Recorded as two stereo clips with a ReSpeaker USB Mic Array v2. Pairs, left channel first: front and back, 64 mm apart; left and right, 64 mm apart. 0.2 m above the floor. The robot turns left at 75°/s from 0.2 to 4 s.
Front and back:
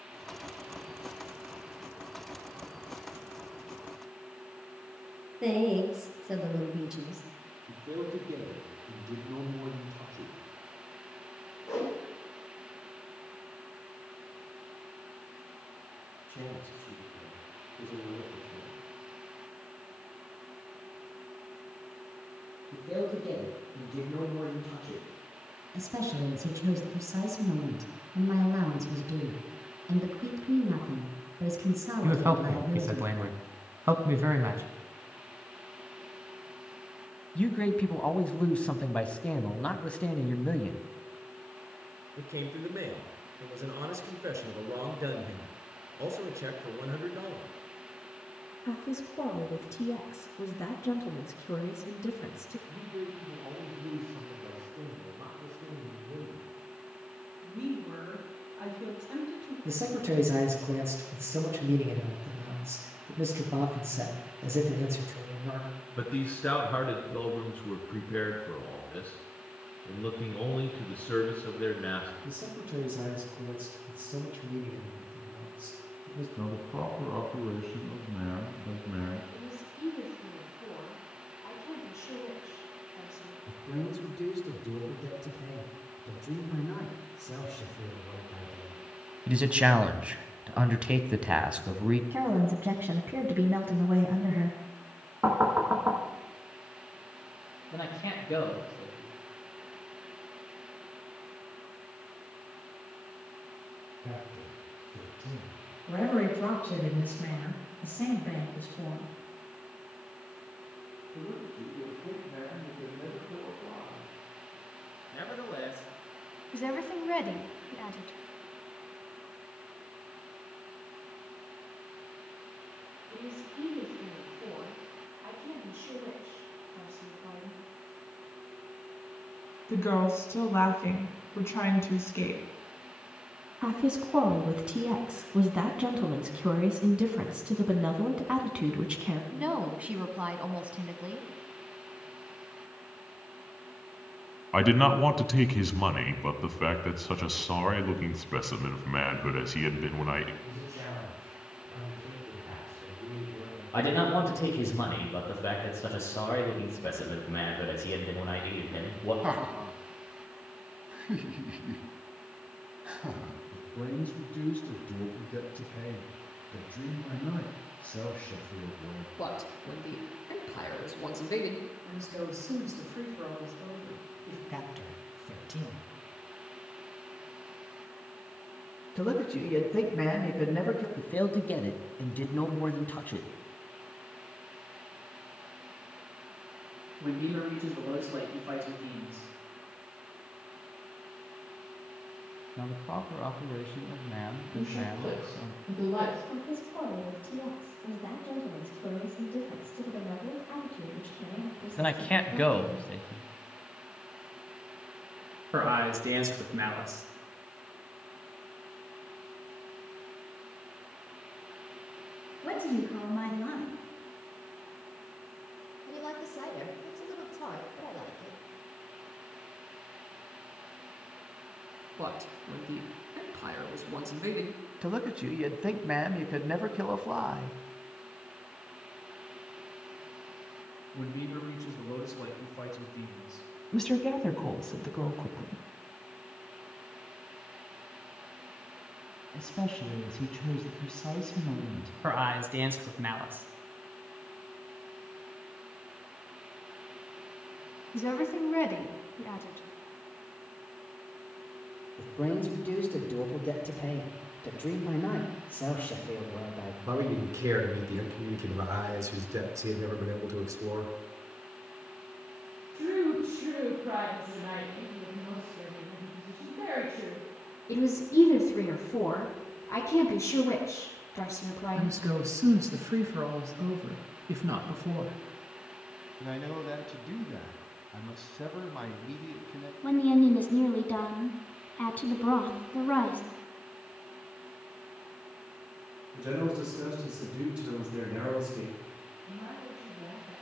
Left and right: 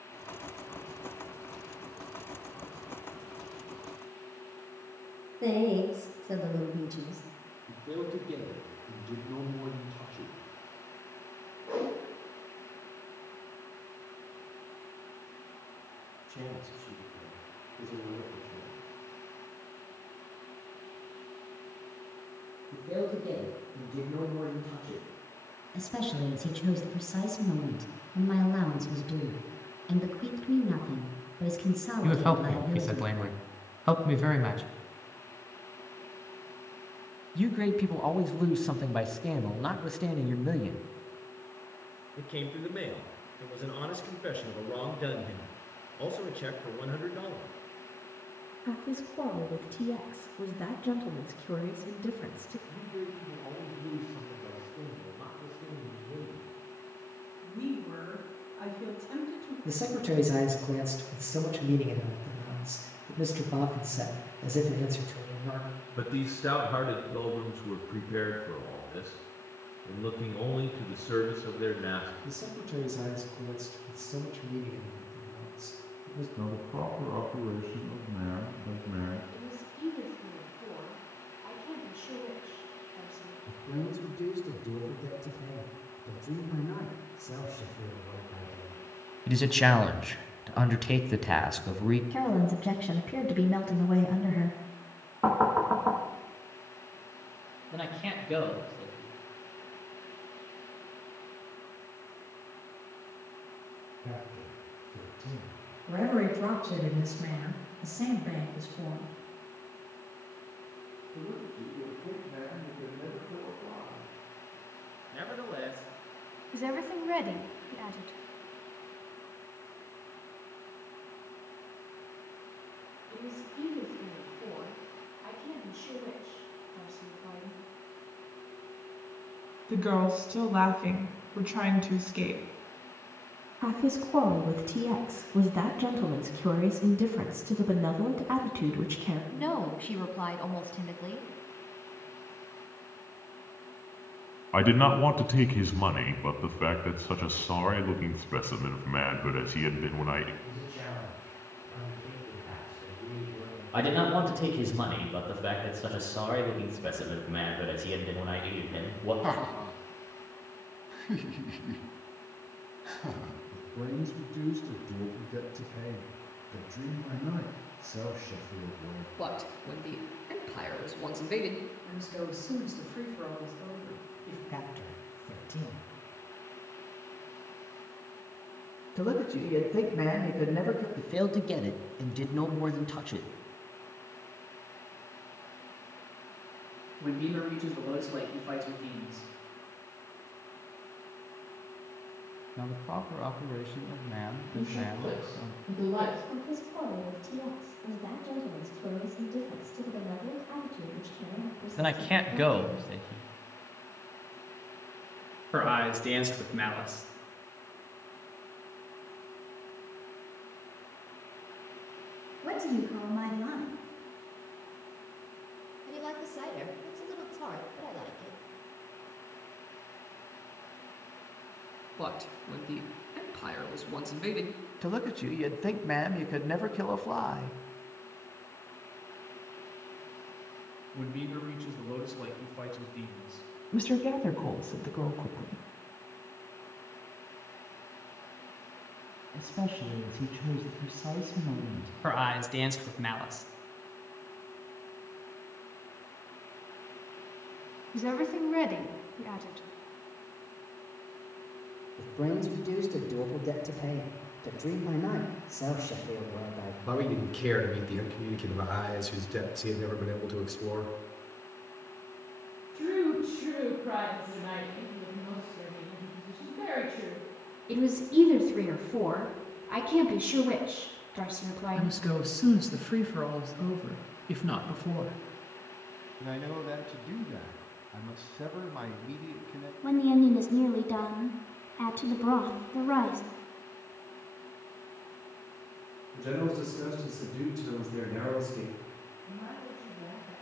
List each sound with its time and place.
5.4 s a woman speaking: 100° right, 4 m
7.7 s a man speaking: 150° right, 5.5 m
11.7 s a whoosh: 30° right, 7 m
16.3 s a man speaking: 55° right, 8.5 m
22.7 s a man speaking: 90° right, 7 m
25.7 s a woman speaking: 170° left, 3 m
32.0 s a man speaking: 170° right, 1.5 m
37.4 s a man speaking: 25° left, 1.0 m
42.2 s a man speaking: 155° left, 2 m
48.6 s a woman speaking: 35° left, 2.5 m
52.7 s a man speaking: 150° right, 6 m
57.4 s a woman speaking: 110° right, 8 m
59.6 s a man speaking: 135° right, 4 m
66.0 s a man speaking: 60° left, 1.9 m
72.2 s a man speaking: 120° right, 6.5 m
76.4 s a man speaking: 95° right, 1.7 m
79.3 s a woman speaking: 30° right, 8.5 m
83.5 s a man speaking: 80° left, 3 m
89.3 s a man speaking: 165° left, 1.1 m
92.1 s a woman speaking: 150° left, 1.6 m
95.2 s knocking: 135° right, 2.0 m
97.7 s a man speaking: 10° right, 4.5 m
104.0 s a man speaking: 110° right, 5 m
105.9 s a man speaking: 60° right, 8 m
111.1 s a man speaking: 70° right, 5.5 m
115.1 s a man speaking: 40° right, 2.5 m
116.5 s a woman speaking: 55° right, 1.3 m
123.1 s a woman speaking: 125° right, 10 m
129.7 s a woman speaking: 25° right, 2.5 m
133.6 s a woman speaking: 115° right, 1.6 m
139.3 s a woman speaking: 130° left, 1.7 m
144.5 s a man speaking: 95° left, 1.1 m
150.4 s a man speaking: 145° right, 8.5 m
153.7 s a man speaking: 40° right, 5.5 m
159.2 s laughter: 160° right, 1.2 m
163.5 s a man speaking: 65° right, 3.5 m
169.2 s a man speaking: 10° left, 3.5 m
171.8 s a woman speaking: 140° right, 7.5 m
174.5 s a man speaking: 95° left, 2 m
178.9 s a man speaking: 60° left, 3 m
181.0 s a man speaking: 25° left, 1.2 m
187.0 s a man speaking: 125° right, 9.5 m
192.6 s a man speaking: 15° left, 1.0 m
194.5 s a woman speaking: 85° right, 8.5 m
196.3 s a woman speaking: 60° right, 9.5 m
201.8 s a man speaking: 35° right, 1.1 m
205.5 s a man speaking: 160° right, 3 m
212.4 s a woman speaking: 55° right, 4 m
215.9 s a woman speaking: straight ahead, 5 m
222.0 s a man speaking: 175° left, 2 m
224.8 s a man speaking: 150° left, 1.0 m
230.9 s a man speaking: 15° right, 4.5 m
233.7 s a woman speaking: 70° left, 1.1 m
239.3 s a woman speaking: 60° right, 1.4 m
242.0 s a man speaking: 175° left, 1.5 m
247.9 s a woman speaking: 25° left, 2.0 m
252.0 s a man speaking: 60° left, 4 m
256.9 s a man speaking: 175° left, 3 m
262.7 s a woman speaking: 135° right, 5 m
267.7 s a woman speaking: 25° right, 3 m
271.8 s a woman speaking: 175° left, 2.0 m
276.2 s a man speaking: 75° right, 1.4 m
279.8 s a woman speaking: 50° left, 1.9 m
286.1 s a man speaking: 105° right, 9 m
289.3 s a woman speaking: 95° right, 10 m